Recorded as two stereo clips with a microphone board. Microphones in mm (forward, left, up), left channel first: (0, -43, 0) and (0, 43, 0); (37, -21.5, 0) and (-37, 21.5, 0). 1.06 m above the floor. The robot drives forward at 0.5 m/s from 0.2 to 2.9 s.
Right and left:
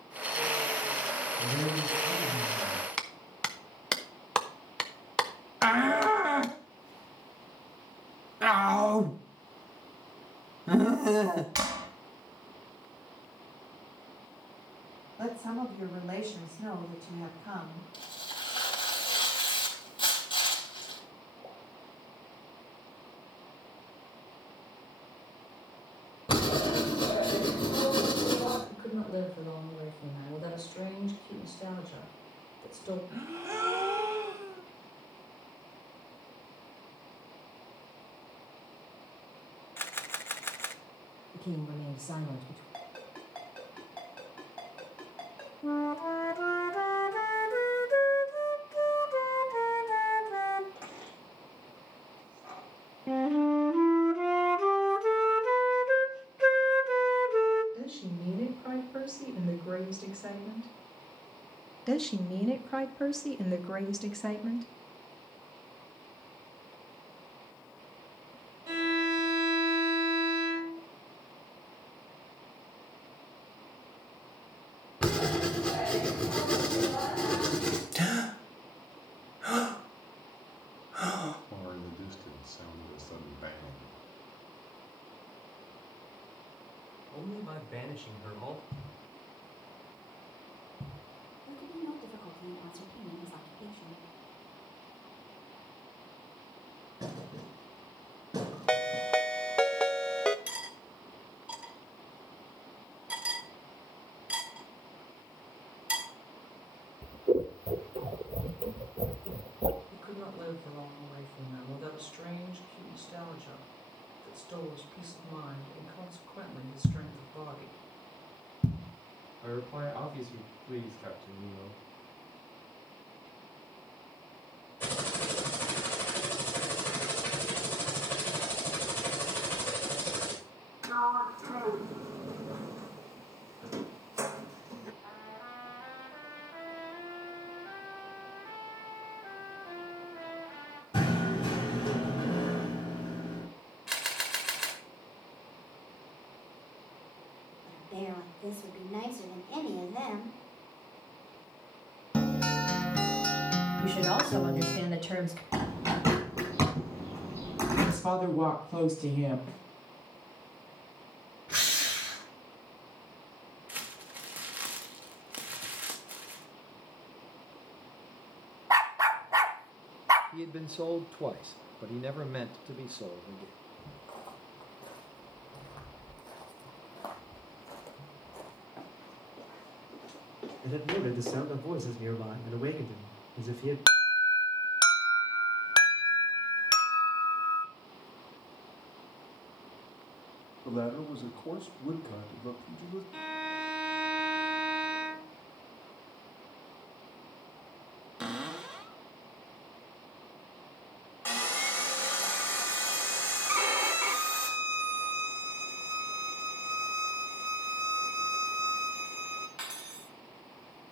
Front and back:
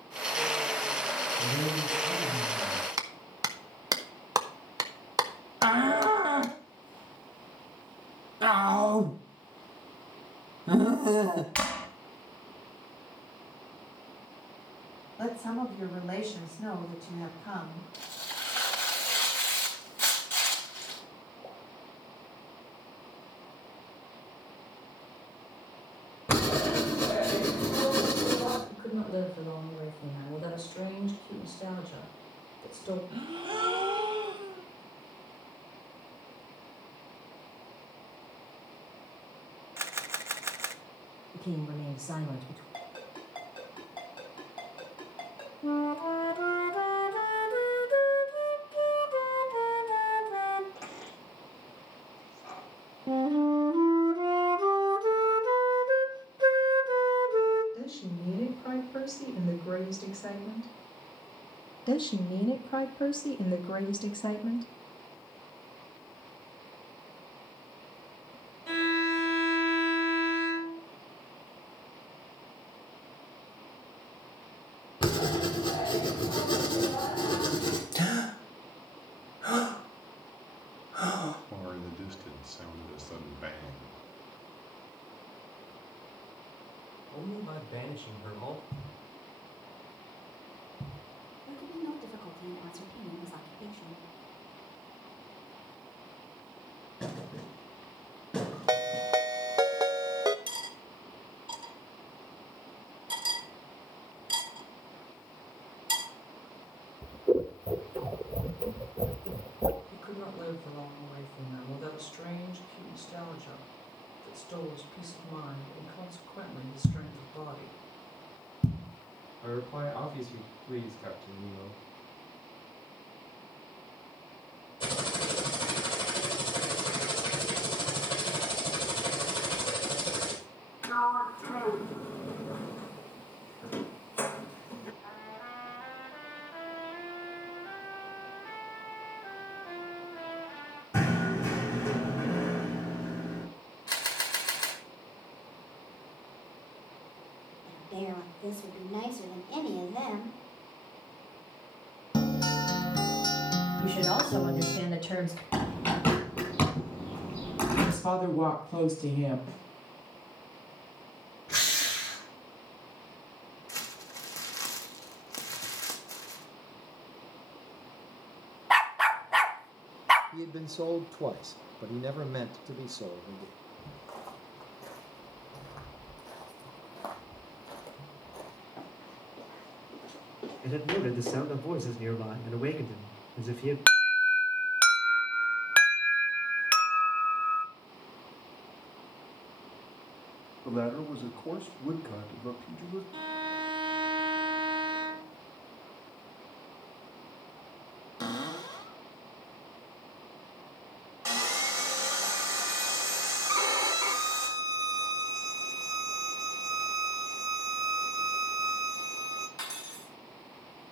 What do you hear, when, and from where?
1.4 s a man speaking: 20° left, 7 m; by 2.8 s 25° left, 6.5 m
3.0 s a clap: 170° right, 0.9 m
5.6 s a shout: 165° left, 1.0 m
11.6 s a clap: 45° left, 1.2 m
15.2 s a woman speaking: 30° left, 7.5 m
17.9 s tearing paper: 95° right, 3.5 m
21.4 s a pop: 35° left, 4 m
26.3 s writing: 90° right, 3 m
28.7 s a woman speaking: 55° right, 3.5 m
33.1 s a gasp: 150° left, 1.3 m
39.8 s a camera shutter: 150° right, 0.6 m
41.3 s a woman speaking: 90° right, 2.5 m
42.7 s a ringtone: 15° right, 5.5 m
45.6 s a flute: 35° right, 0.9 m
50.8 s a squeak: 20° left, 8 m
53.1 s a flute: 170° left, 0.7 m
57.7 s a woman speaking: 10° left, 4.5 m
61.9 s a woman speaking: 5° right, 1.4 m
68.7 s a violin: 30° left, 4 m
75.0 s writing: 10° right, 1.8 m
77.9 s a gasp: straight ahead, 2 m
81.5 s a man speaking: 125° right, 2.5 m
87.1 s a man speaking: 10° right, 3 m
88.7 s a thud: 30° left, 8 m
91.5 s a woman speaking: 70° right, 3 m
97.0 s a thud: 50° left, 3 m
98.7 s a ringtone: 170° right, 0.6 m
100.5 s cutlery clinking: 165° left, 1.1 m
107.0 s scissors: 85° left, 0.7 m
109.9 s a woman speaking: 10° left, 5.5 m
116.8 s a thud: 15° right, 2.5 m
119.4 s a man speaking: 10° left, 7 m
124.8 s typing on a keyboard: 20° right, 4.5 m
130.8 s a sliding door: 35° left, 0.5 m
135.0 s a trumpet: 35° left, 4.5 m
140.9 s knocking: 90° right, 2 m
143.9 s a camera shutter: 5° left, 2.5 m
147.7 s a woman speaking: 25° right, 3.5 m
152.1 s a guitar: 15° right, 0.6 m
153.8 s a woman speaking: 5° left, 5 m
155.5 s a bird: 35° left, 6.5 m
157.8 s a woman speaking: 10° left, 7 m
159.5 s a snare drum: 155° right, 2 m
161.5 s a drill: 15° left, 8 m
163.7 s crumpling: 20° left, 1.3 m
168.7 s a dog barking: 65° left, 0.8 m
170.3 s a man speaking: 160° left, 0.9 m
173.8 s footsteps: 80° right, 3.5 m; by 178.7 s 30° right, 1.6 m
178.8 s running footsteps: 5° right, 6.5 m; by 181.4 s 5° left, 8.5 m
180.6 s a man speaking: 40° left, 3 m
183.9 s an alarm: 100° right, 0.8 m
190.7 s a man speaking: 100° right, 1.9 m
193.1 s a violin: 165° left, 0.8 m
198.2 s a cupboard door: 10° left, 1.0 m
201.2 s sawing: 155° right, 2.5 m
203.5 s a violin: 140° left, 0.9 m
209.6 s cutlery clinking: 10° left, 4.5 m